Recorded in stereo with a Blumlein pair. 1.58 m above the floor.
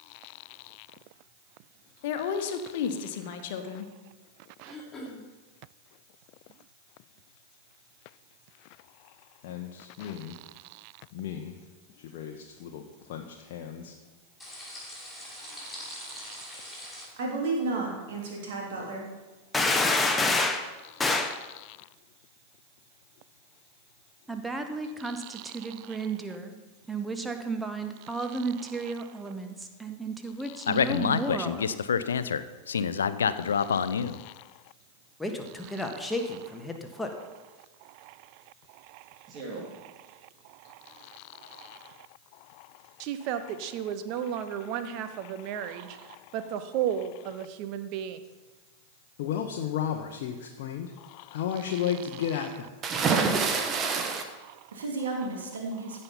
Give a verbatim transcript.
They are always so pleased to see my children. And me, me, she raised little clenched hands. I believe not, answered Tad Butler. A badly constituted grandeur, in which are combined all the material elements, and into which I reckon no my moral... question gets the first answer, seeing as I've got the drop on you. Rachel took it up, shaking from head to foot. Zero. She felt that she was no longer one half of a marriage, but the whole of a human being. The whelps and robbers, he explained. How I should like to get at them. The physiognomist studying his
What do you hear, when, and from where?
2.0 s a woman speaking: 50° left, 1.2 m
4.7 s throat clearing: 15° left, 2.5 m
9.4 s a man speaking: 50° left, 0.9 m
14.4 s frying: 5° left, 6 m
17.2 s a woman speaking: 55° right, 3.5 m
19.5 s a gunshot: 10° left, 1.0 m
24.3 s a woman speaking: 10° right, 1.1 m
30.7 s a man speaking: 70° left, 0.5 m
35.2 s a man speaking: 5° left, 1.4 m
39.3 s a man speaking: 25° right, 3.5 m
43.0 s a woman speaking: 40° right, 0.8 m
49.2 s a man speaking: 50° left, 0.9 m
52.8 s a splash: 25° right, 1.2 m
54.7 s a woman speaking: 65° right, 2.5 m